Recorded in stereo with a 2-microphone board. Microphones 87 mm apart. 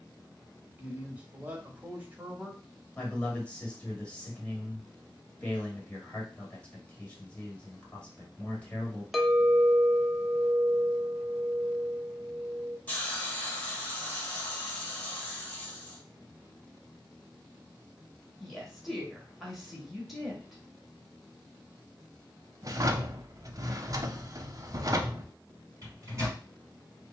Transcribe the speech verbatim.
Gideon Spilett approached Herbert. My beloved sister, the sickening failing of your heartfelt expectations is, in prospect, more terrible. Yes, dear, I see you did.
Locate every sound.
0.8 s a man speaking: 20° right (ahead or behind), 1.1 m
3.0 s a man speaking: 15° left (ahead or behind), 1.4 m
9.1 s a clink: centre (ahead or behind), 0.8 m
12.9 s a hiss: 20° left (ahead or behind), 1.1 m
18.4 s a woman speaking: centre (ahead or behind), 1.3 m
22.6 s a drawer: 45° right (ahead or behind), 0.5 m
25.8 s a microwave: 40° right (ahead or behind), 3 m